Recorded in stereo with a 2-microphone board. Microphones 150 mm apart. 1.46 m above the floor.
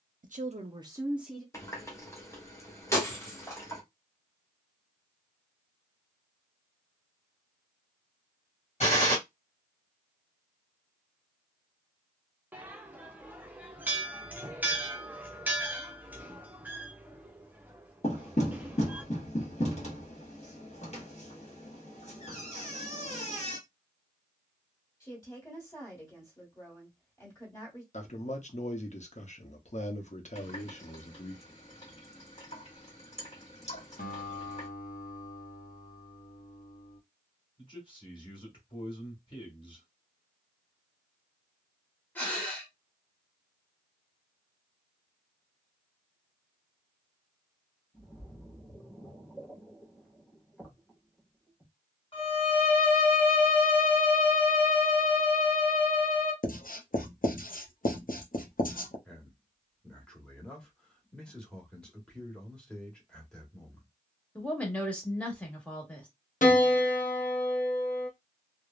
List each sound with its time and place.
0.2 s a woman speaking: 60° right (ahead or behind), 0.6 m; by 1.4 s 5° left (ahead or behind), 0.7 m
1.5 s a running tap: 20° left (ahead or behind), 0.8 m
2.9 s breaking glass: 20° left (ahead or behind), 1.0 m
8.8 s a gunshot: 45° left (ahead or behind), 1.3 m
12.5 s a bell: 10° right (ahead or behind), 0.5 m
18.0 s knocking: 45° left (ahead or behind), 1.3 m
25.0 s a woman speaking: 25° left (ahead or behind), 1.3 m
27.9 s a man speaking: 50° left (ahead or behind), 0.7 m
30.4 s a running tap: 45° left (ahead or behind), 1.4 m
34.0 s a guitar: 70° left (ahead or behind), 0.7 m
37.6 s a man speaking: 35° left (ahead or behind), 1.6 m
42.1 s breathing: 10° left (ahead or behind), 1.2 m
47.9 s a splash: centre (ahead or behind), 1.1 m
52.1 s a violin: 35° left (ahead or behind), 1.7 m
56.4 s writing: 70° left (ahead or behind), 0.6 m
59.0 s a man speaking: 5° left (ahead or behind), 1.2 m
64.3 s a woman speaking: 10° left (ahead or behind), 1.2 m
66.4 s a piano: 55° left (ahead or behind), 0.6 m